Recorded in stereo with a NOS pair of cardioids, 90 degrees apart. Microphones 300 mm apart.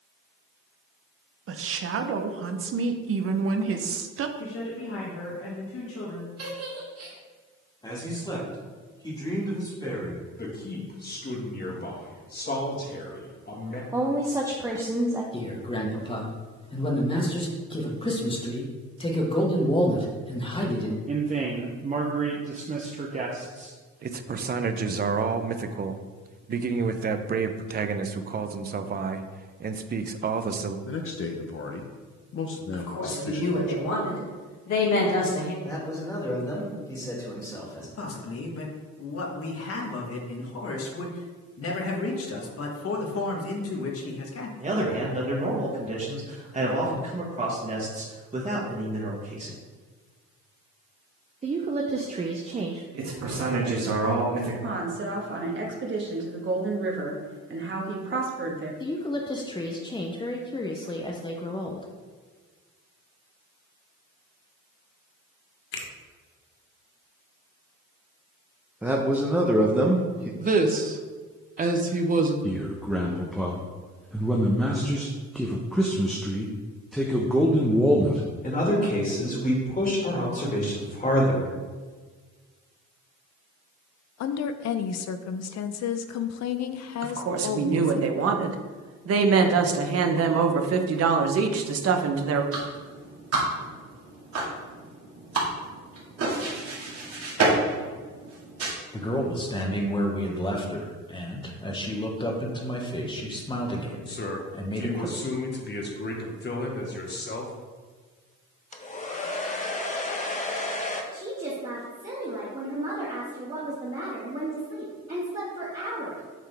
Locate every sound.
1.5 s a woman speaking: 50° right, 0.8 m
4.4 s a woman speaking: 50° left, 1.5 m
6.4 s a giggle: 55° right, 2.0 m
7.8 s a man speaking: 15° left, 1.9 m
10.4 s a man speaking: 30° left, 1.7 m
13.9 s a woman speaking: 10° right, 0.7 m
15.3 s a man speaking: 15° left, 1.4 m
21.1 s a man speaking: 25° right, 0.7 m
24.0 s a man speaking: 30° right, 0.6 m
30.9 s a man speaking: 45° left, 0.7 m
32.7 s a woman speaking: 65° left, 1.9 m
35.6 s a man speaking: 10° left, 2.0 m
38.0 s a man speaking: 50° left, 1.3 m
44.6 s a man speaking: 25° right, 1.7 m
51.4 s a woman speaking: 25° right, 0.5 m
52.9 s a man speaking: 55° right, 2 m
54.6 s a woman speaking: 40° right, 1.4 m
58.8 s a woman speaking: 15° left, 0.6 m
65.7 s a finger snap: 40° left, 1.1 m
68.8 s a man speaking: 5° right, 0.7 m
70.4 s a woman speaking: 30° right, 0.8 m
72.4 s a man speaking: straight ahead, 0.8 m
78.4 s a man speaking: 25° left, 2 m
84.2 s a woman speaking: 60° left, 0.6 m
87.0 s a woman speaking: 55° right, 0.9 m
92.5 s a clap: 50° right, 2 m
98.9 s a man speaking: 15° left, 1.1 m
104.1 s a man speaking: 35° left, 1.3 m
108.7 s a hair dryer: 25° left, 0.8 m
111.1 s a woman speaking: 25° right, 1.9 m